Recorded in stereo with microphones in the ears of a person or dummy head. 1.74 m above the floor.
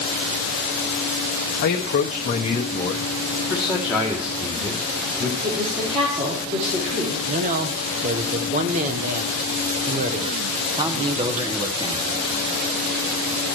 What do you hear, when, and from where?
1.6 s a man speaking: 55° left (ahead or behind), 0.9 m; by 5.3 s 15° right (ahead or behind), 2 m
5.4 s a woman speaking: 40° right (ahead or behind), 3 m
7.3 s a woman speaking: 45° right (ahead or behind), 1.1 m
10.8 s a man speaking: 30° right (ahead or behind), 1.1 m